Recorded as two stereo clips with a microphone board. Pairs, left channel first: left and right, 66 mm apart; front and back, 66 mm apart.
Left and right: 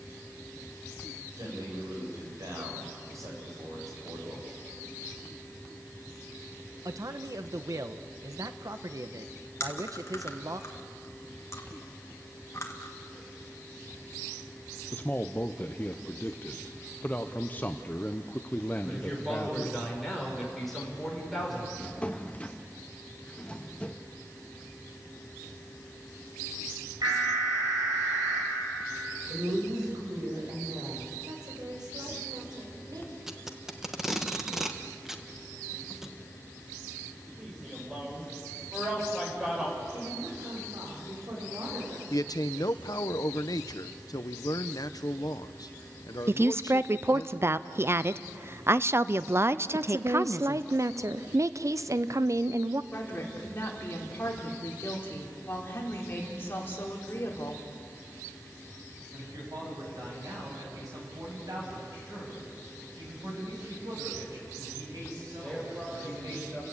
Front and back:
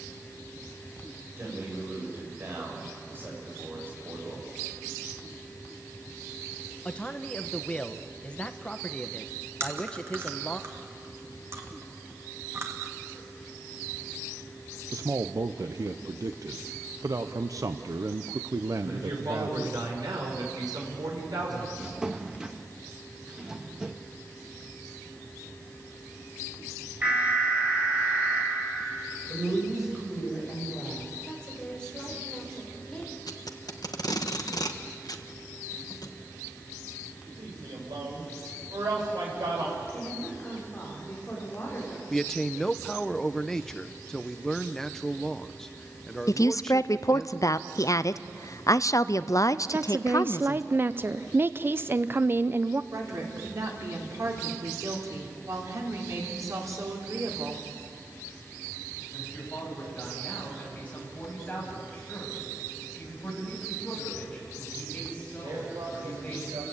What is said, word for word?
Gently move down the center towards portal. Autonomy of the will is that property of it by which it is unlocked. The small boat that he had predicted put out from Sumter and quickly landed at the If your followers die now, there'd be some forty thousand people. The moon is clear and bright. That's a very slight matter. Leave me alone, or else my God will never come far before the water. We attain no power over nature till we learn natural laws. If you spread reports about, he added, I shall be obliged to That's take cognizance. That's a very slight matter. Make haste and come in and walk. Frederick could not be unpardonably guilty, while Henry made himself so agreeable. And if your father were to die now, that'd be some forty thousand, sure. Even for Dmitri Fyodorovich, whom he hates so, he pays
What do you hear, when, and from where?
1.4 s a man speaking: 125° right, 7.5 m
6.8 s a man speaking: 70° right, 0.9 m
9.6 s chewing: 135° left, 1.9 m
14.9 s a man speaking: 150° left, 0.7 m
18.9 s a man speaking: 175° left, 6 m
21.8 s a drawer: 120° left, 0.9 m
27.0 s an alarm: 110° right, 9.5 m
29.3 s a woman speaking: 95° right, 9 m
31.2 s a woman speaking: 75° right, 5.5 m
33.3 s tape being pulled: 5° right, 1.2 m
37.4 s a man speaking: 170° right, 7 m
39.9 s a woman speaking: 65° right, 5.5 m
42.1 s a man speaking: 85° left, 0.8 m
46.3 s a woman speaking: 35° right, 0.6 m
49.7 s a woman speaking: 125° right, 0.7 m
52.9 s a woman speaking: 145° left, 4 m
59.1 s a man speaking: 70° right, 10 m
65.4 s a man speaking: 175° right, 6 m